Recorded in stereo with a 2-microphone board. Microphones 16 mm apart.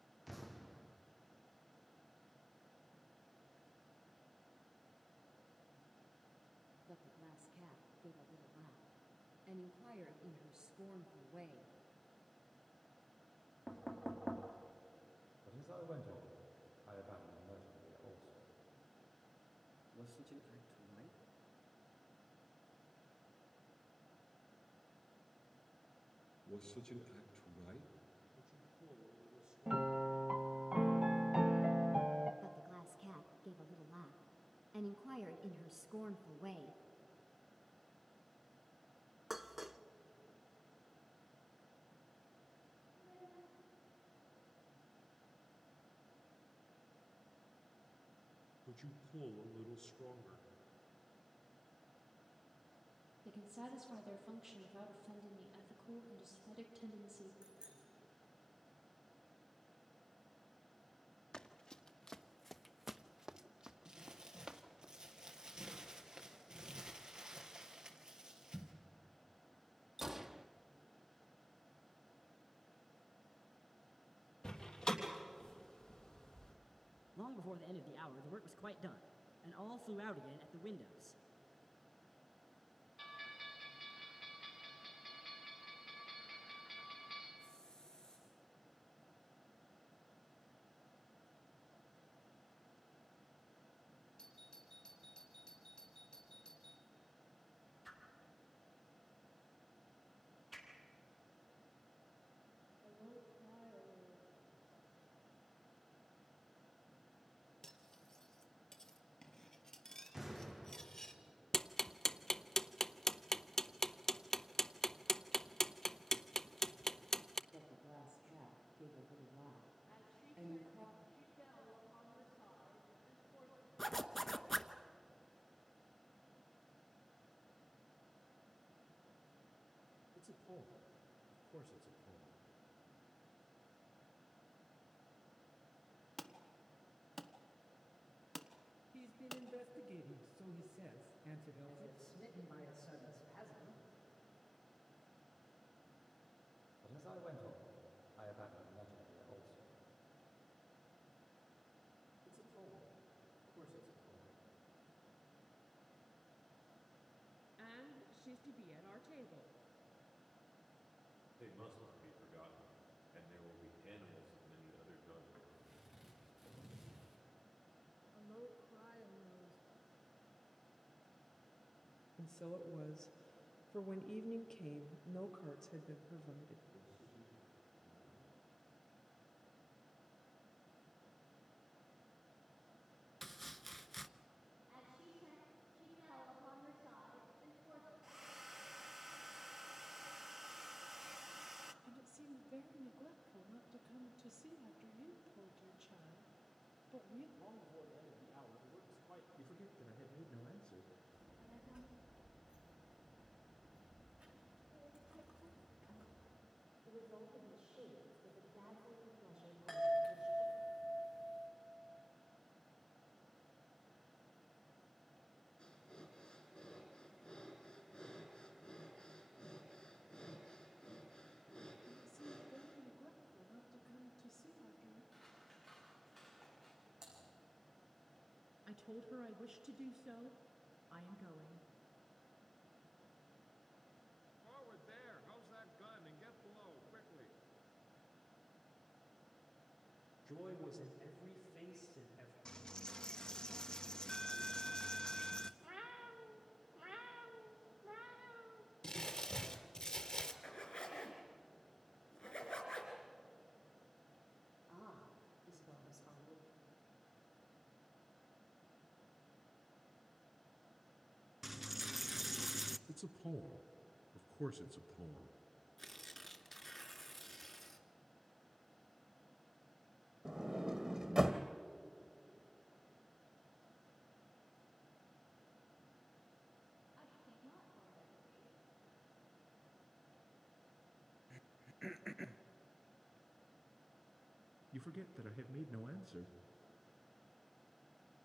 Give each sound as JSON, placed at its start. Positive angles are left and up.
{"t": 0.3, "sound": "an explosion", "side_deg": 5, "distance_m": 1.5}
{"t": 6.9, "sound": "a woman speaking", "side_deg": -45, "distance_m": 2.0}
{"t": 13.7, "sound": "knocking", "side_deg": 55, "distance_m": 2.0}
{"t": 15.5, "sound": "a man speaking", "side_deg": -25, "distance_m": 4.0}
{"t": 19.9, "sound": "a man speaking", "side_deg": -15, "distance_m": 1.5}
{"t": 26.5, "sound": "a man speaking", "side_deg": 50, "distance_m": 2.0}
{"t": 28.4, "sound": "a man speaking", "side_deg": -65, "distance_m": 3.5}
{"t": 29.7, "sound": "a piano", "side_deg": -65, "distance_m": 1.3}
{"t": 32.4, "sound": "a woman speaking", "side_deg": -20, "distance_m": 1.5}
{"t": 39.3, "sound": "dishes clattering", "side_deg": -15, "distance_m": 0.7}
{"t": 43.0, "sound": "a child speaking", "side_deg": -15, "distance_m": 9.5}
{"t": 48.7, "sound": "a man speaking", "side_deg": 35, "distance_m": 1.5}
{"t": 53.2, "sound": "a woman speaking", "side_deg": -15, "distance_m": 3.0}
{"t": 57.4, "sound": "a bicycle bell", "side_deg": -75, "distance_m": 5.0}
{"t": 61.3, "sound": "running footsteps", "side_deg": 60, "distance_m": 1.5}
{"t": 63.9, "sound": "crumpling", "side_deg": -55, "distance_m": 3.0}
{"t": 70.0, "sound": "a gunshot", "side_deg": -30, "distance_m": 1.0}
{"t": 74.4, "sound": "a door slam", "side_deg": 70, "distance_m": 3.5}
{"t": 77.2, "sound": "a man speaking", "side_deg": 10, "distance_m": 1.1}
{"t": 83.0, "sound": "a bell", "side_deg": -5, "distance_m": 7.0}
{"t": 87.4, "sound": "a hiss", "side_deg": 80, "distance_m": 9.0}
{"t": 94.2, "sound": "a doorbell", "side_deg": 65, "distance_m": 4.5}
{"t": 97.8, "sound": "a whoosh", "side_deg": 10, "distance_m": 3.5}
{"t": 102.8, "sound": "a woman speaking", "side_deg": -65, "distance_m": 3.0}
{"t": 107.6, "sound": "cutlery clinking", "side_deg": 40, "distance_m": 1.8}
{"t": 110.1, "sound": "an explosion", "side_deg": -20, "distance_m": 7.0}
{"t": 111.5, "sound": "ticking", "side_deg": 25, "distance_m": 0.6}
{"t": 117.5, "sound": "a woman speaking", "side_deg": -75, "distance_m": 7.0}
{"t": 119.9, "sound": "a woman speaking", "side_deg": 70, "distance_m": 8.0}
{"t": 123.8, "sound": "a zipper", "side_deg": 15, "distance_m": 1.0}
{"t": 130.2, "sound": "a man speaking", "side_deg": 10, "distance_m": 2.5}
{"t": 136.2, "sound": "an alarm", "side_deg": 15, "distance_m": 1.0}
{"t": 138.9, "sound": "a man speaking", "side_deg": -40, "distance_m": 2.5}
{"t": 141.7, "sound": "a man speaking", "side_deg": 35, "distance_m": 9.0}
{"t": 146.8, "sound": "a man speaking", "side_deg": 25, "distance_m": 6.0}
{"t": 152.2, "sound": "a man speaking", "side_deg": -75, "distance_m": 7.5}
{"t": 157.6, "sound": "a woman speaking", "side_deg": -15, "distance_m": 1.4}
{"t": 161.4, "sound": "a man speaking", "side_deg": -50, "distance_m": 6.5}
{"t": 165.3, "sound": "footsteps", "side_deg": -15, "distance_m": 9.0}
{"t": 168.1, "sound": "a woman speaking", "side_deg": -20, "distance_m": 1.5}
{"t": 172.2, "sound": "a woman speaking", "side_deg": 40, "distance_m": 2.0}
{"t": 176.7, "sound": "a man speaking", "side_deg": -65, "distance_m": 10.0}
{"t": 183.2, "sound": "chopping", "side_deg": 10, "distance_m": 0.7}
{"t": 184.7, "sound": "a woman speaking", "side_deg": -70, "distance_m": 7.0}
{"t": 188.0, "sound": "a hair dryer", "side_deg": -25, "distance_m": 1.0}
{"t": 191.8, "sound": "a woman speaking", "side_deg": -25, "distance_m": 2.5}
{"t": 197.4, "sound": "a man speaking", "side_deg": 15, "distance_m": 4.5}
{"t": 199.4, "sound": "a man speaking", "side_deg": 70, "distance_m": 5.0}
{"t": 201.1, "sound": "a child speaking", "side_deg": -80, "distance_m": 5.5}
{"t": 206.8, "sound": "a woman speaking", "side_deg": -75, "distance_m": 5.0}
{"t": 209.7, "sound": "a chime", "side_deg": 10, "distance_m": 5.5}
{"t": 215.6, "sound": "breathing", "side_deg": 70, "distance_m": 5.0}
{"t": 221.8, "sound": "a woman speaking", "side_deg": 30, "distance_m": 5.5}
{"t": 225.1, "sound": "scissors", "side_deg": 15, "distance_m": 8.0}
{"t": 227.0, "sound": "typing on a keyboard", "side_deg": -40, "distance_m": 7.0}
{"t": 228.7, "sound": "a woman speaking", "side_deg": -30, "distance_m": 1.7}
{"t": 234.4, "sound": "a woman speaking", "side_deg": 25, "distance_m": 1.3}
{"t": 240.2, "sound": "a man speaking", "side_deg": 30, "distance_m": 5.5}
{"t": 242.4, "sound": "a dropped coin", "side_deg": 50, "distance_m": 1.0}
{"t": 245.6, "sound": "a cat meowing", "side_deg": -75, "distance_m": 3.0}
{"t": 248.8, "sound": "crumpling", "side_deg": 50, "distance_m": 1.9}
{"t": 250.4, "sound": "a zipper", "side_deg": 75, "distance_m": 5.0}
{"t": 254.7, "sound": "a woman speaking", "side_deg": -10, "distance_m": 6.0}
{"t": 261.4, "sound": "a dropped coin", "side_deg": -5, "distance_m": 0.5}
{"t": 262.9, "sound": "a man speaking", "side_deg": 0, "distance_m": 1.3}
{"t": 265.8, "sound": "tearing paper", "side_deg": 20, "distance_m": 1.6}
{"t": 270.2, "sound": "a sliding door", "side_deg": -40, "distance_m": 1.6}
{"t": 277.0, "sound": "a woman speaking", "side_deg": 25, "distance_m": 4.5}
{"t": 281.3, "sound": "throat clearing", "side_deg": 0, "distance_m": 0.8}
{"t": 284.7, "sound": "a man speaking", "side_deg": -10, "distance_m": 1.1}